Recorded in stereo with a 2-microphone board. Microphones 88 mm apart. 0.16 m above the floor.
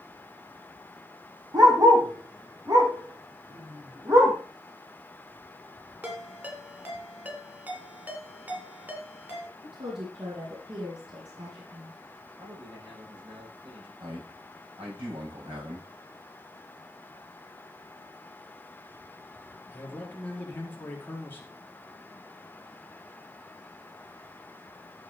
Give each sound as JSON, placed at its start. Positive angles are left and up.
{"t": 1.5, "sound": "a dog barking", "side_deg": -45, "distance_m": 4.0}
{"t": 6.0, "sound": "a ringtone", "side_deg": -20, "distance_m": 2.5}
{"t": 9.6, "sound": "a woman speaking", "side_deg": -75, "distance_m": 5.5}
{"t": 12.4, "sound": "a man speaking", "side_deg": -75, "distance_m": 8.0}
{"t": 14.0, "sound": "a man speaking", "side_deg": -80, "distance_m": 8.5}
{"t": 19.7, "sound": "a man speaking", "side_deg": 20, "distance_m": 4.0}